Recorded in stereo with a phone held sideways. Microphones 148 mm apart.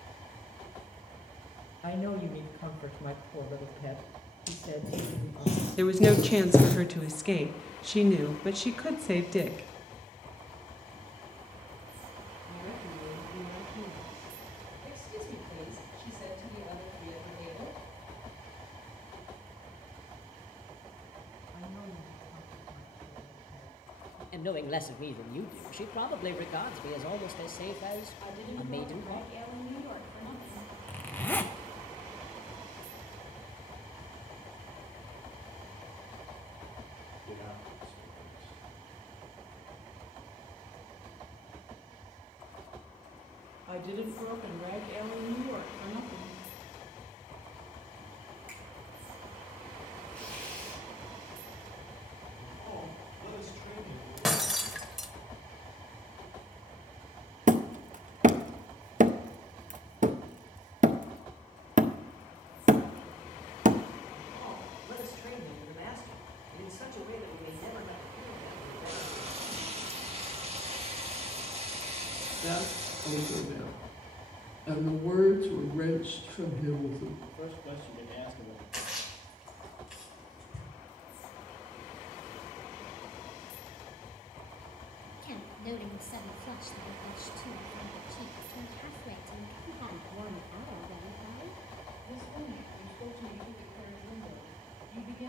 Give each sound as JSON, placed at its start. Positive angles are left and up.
{"t": 1.8, "sound": "a woman speaking", "side_deg": 60, "distance_m": 0.9}
{"t": 4.5, "sound": "footsteps", "side_deg": 60, "distance_m": 2.5}
{"t": 5.8, "sound": "a woman speaking", "side_deg": 0, "distance_m": 0.9}
{"t": 12.4, "sound": "a woman speaking", "side_deg": -50, "distance_m": 5.5}
{"t": 14.8, "sound": "a woman speaking", "side_deg": -10, "distance_m": 6.0}
{"t": 21.5, "sound": "a woman speaking", "side_deg": 20, "distance_m": 5.0}
{"t": 24.3, "sound": "a man speaking", "side_deg": 75, "distance_m": 0.7}
{"t": 28.2, "sound": "a woman speaking", "side_deg": 45, "distance_m": 2.0}
{"t": 30.9, "sound": "a zipper", "side_deg": 15, "distance_m": 0.7}
{"t": 37.3, "sound": "a man speaking", "side_deg": 75, "distance_m": 3.5}
{"t": 43.7, "sound": "a woman speaking", "side_deg": -45, "distance_m": 1.9}
{"t": 48.5, "sound": "a finger snap", "side_deg": -15, "distance_m": 6.0}
{"t": 50.1, "sound": "tearing paper", "side_deg": 10, "distance_m": 4.0}
{"t": 52.4, "sound": "a man speaking", "side_deg": 50, "distance_m": 4.0}
{"t": 54.2, "sound": "breaking glass", "side_deg": 0, "distance_m": 1.0}
{"t": 57.5, "sound": "hammering", "side_deg": -60, "distance_m": 0.5}
{"t": 64.1, "sound": "a man speaking", "side_deg": 20, "distance_m": 4.5}
{"t": 68.8, "sound": "frying", "side_deg": -45, "distance_m": 1.2}
{"t": 72.4, "sound": "a woman speaking", "side_deg": 10, "distance_m": 2.0}
{"t": 77.3, "sound": "a man speaking", "side_deg": 60, "distance_m": 2.5}
{"t": 78.7, "sound": "a splash", "side_deg": -5, "distance_m": 3.5}
{"t": 85.2, "sound": "a woman speaking", "side_deg": 75, "distance_m": 1.1}
{"t": 89.7, "sound": "a woman speaking", "side_deg": -40, "distance_m": 1.1}
{"t": 92.0, "sound": "a woman speaking", "side_deg": 60, "distance_m": 4.0}